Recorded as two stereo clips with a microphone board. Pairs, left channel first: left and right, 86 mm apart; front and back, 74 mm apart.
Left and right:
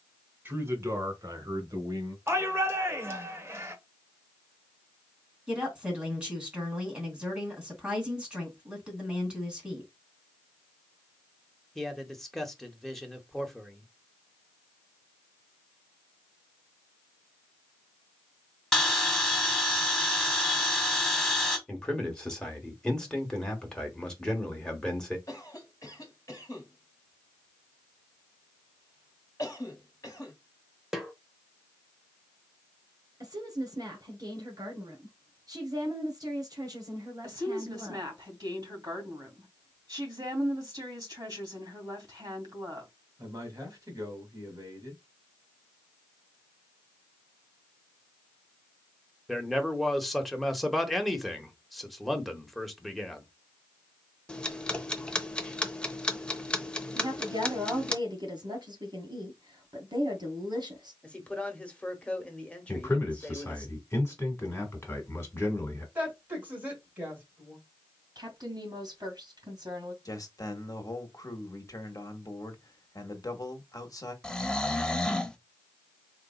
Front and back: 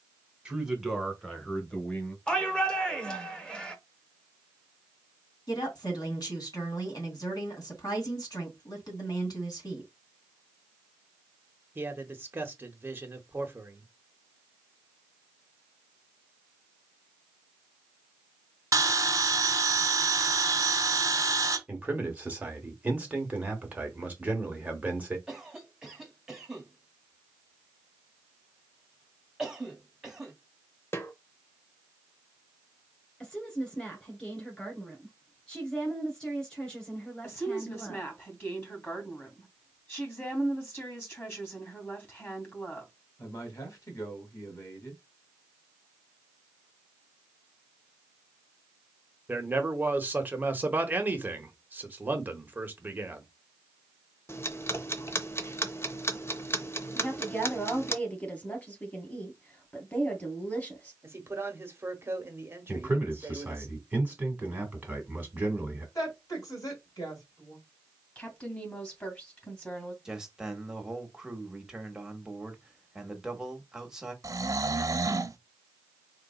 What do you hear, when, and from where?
0.5 s a man speaking: 120° right, 1.5 m; by 2.2 s 65° right, 2.5 m
2.3 s a shout: 65° right, 1.2 m
5.5 s a woman speaking: 15° right, 2.5 m
11.8 s a man speaking: 175° left, 0.9 m
18.7 s a bell: 175° left, 1.3 m
21.7 s a man speaking: 155° left, 1.2 m
25.3 s a cough: 100° left, 1.6 m
30.9 s a snare drum: 10° right, 0.9 m
33.2 s a woman speaking: 75° right, 1.9 m
37.2 s a woman speaking: 55° right, 2.5 m
43.2 s a man speaking: 40° right, 2 m
49.3 s a man speaking: straight behind, 0.9 m
54.3 s ticking: 20° left, 0.6 m
57.0 s a woman speaking: 65° right, 2.5 m
61.0 s a man speaking: 155° left, 1.2 m
62.7 s a man speaking: 130° left, 1.8 m
66.0 s a woman speaking: 20° right, 2.5 m
68.2 s a woman speaking: 55° right, 2.5 m
70.0 s a man speaking: 105° left, 1.1 m
74.2 s snoring: 170° left, 0.6 m